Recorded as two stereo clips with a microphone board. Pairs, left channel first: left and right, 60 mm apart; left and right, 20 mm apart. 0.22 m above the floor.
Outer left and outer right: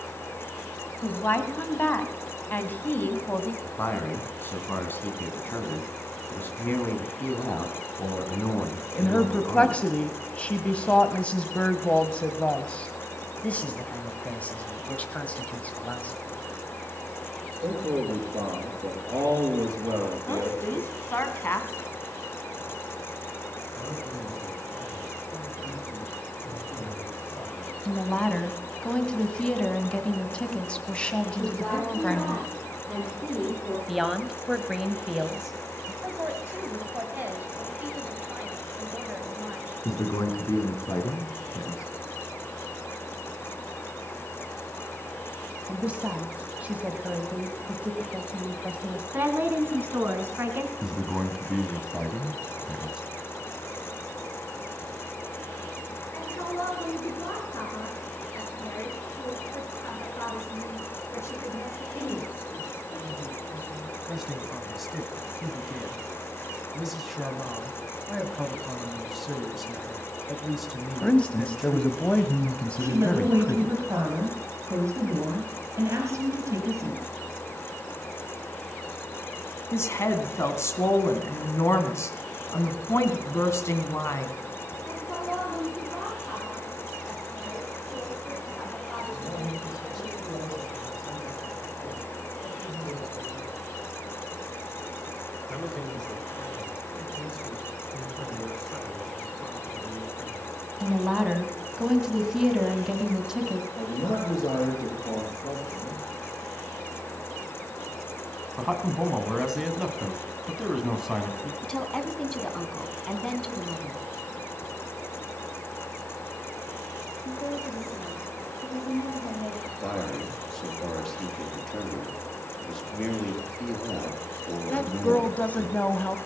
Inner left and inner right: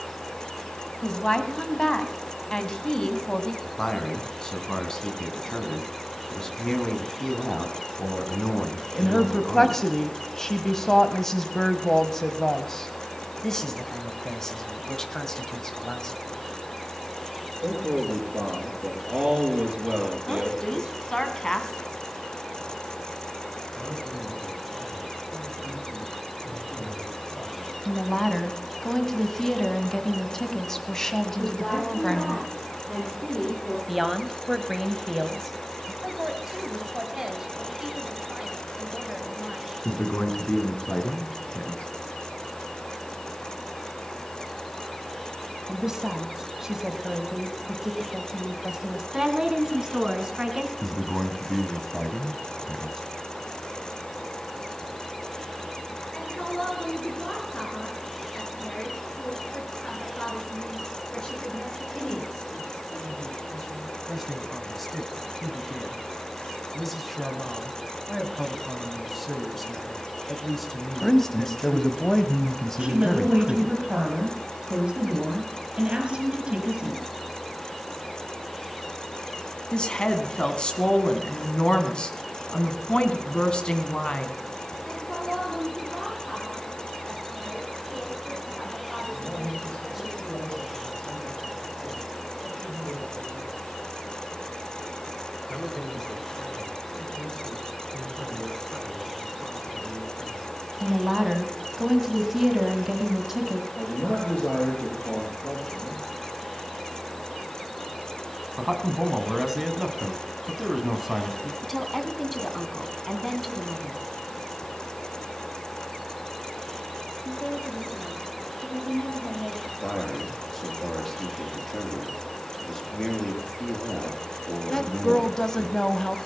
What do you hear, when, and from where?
1.0 s a woman speaking: 35° left (ahead or behind), 1.6 m
3.6 s a man speaking: 35° left (ahead or behind), 2.5 m
8.9 s a woman speaking: 20° left (ahead or behind), 1.0 m
13.4 s a man speaking: 25° left (ahead or behind), 1.2 m
17.6 s a man speaking: 65° right (ahead or behind), 4.5 m
20.3 s a woman speaking: 40° left (ahead or behind), 2 m
23.8 s a man speaking: 65° left (ahead or behind), 8 m
27.9 s a woman speaking: 20° left (ahead or behind), 1.7 m
31.4 s a woman speaking: 15° left (ahead or behind), 6.5 m
33.9 s a woman speaking: centre (ahead or behind), 1.1 m
36.0 s a woman speaking: 35° right (ahead or behind), 1.8 m
39.9 s a man speaking: 65° left (ahead or behind), 3 m
45.7 s a woman speaking: 25° right (ahead or behind), 1.2 m
49.1 s a woman speaking: 40° right (ahead or behind), 2.5 m
50.8 s a man speaking: 10° right (ahead or behind), 1.7 m
56.1 s a woman speaking: 50° left (ahead or behind), 5 m
61.9 s a woman speaking: 35° left (ahead or behind), 6 m
64.1 s a man speaking: centre (ahead or behind), 1.9 m
71.0 s a man speaking: 20° left (ahead or behind), 0.9 m
72.8 s a woman speaking: 50° right (ahead or behind), 4 m
79.7 s a woman speaking: 50° left (ahead or behind), 1.9 m
84.8 s a woman speaking: 15° left (ahead or behind), 8 m
89.0 s a man speaking: 70° left (ahead or behind), 7.5 m
95.5 s a man speaking: 5° left (ahead or behind), 4 m
100.8 s a woman speaking: 10° right (ahead or behind), 1.9 m
103.8 s a man speaking: 75° left (ahead or behind), 5.5 m
108.6 s a man speaking: 5° right (ahead or behind), 1.8 m
111.6 s a woman speaking: 10° left (ahead or behind), 1.8 m
117.2 s a woman speaking: 80° left, 5.5 m
119.7 s a man speaking: 10° left (ahead or behind), 4 m
124.7 s a woman speaking: 25° left (ahead or behind), 1.1 m